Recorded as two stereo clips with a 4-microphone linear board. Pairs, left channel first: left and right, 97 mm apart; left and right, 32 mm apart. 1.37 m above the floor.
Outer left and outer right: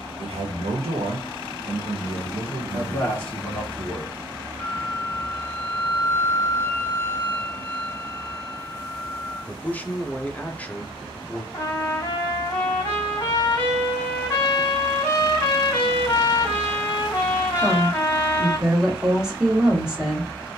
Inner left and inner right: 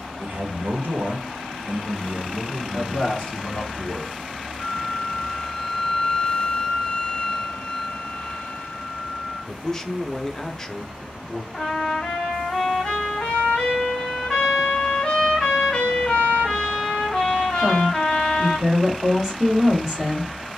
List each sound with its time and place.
0.2 s a man speaking: 85° right, 1.3 m
2.7 s a man speaking: 10° left (ahead or behind), 1.3 m
4.6 s a flute: 20° left (ahead or behind), 1.1 m
9.5 s a man speaking: 15° left (ahead or behind), 0.7 m
11.5 s a trumpet: 20° left (ahead or behind), 2 m
17.6 s a woman speaking: 10° right (ahead or behind), 1.9 m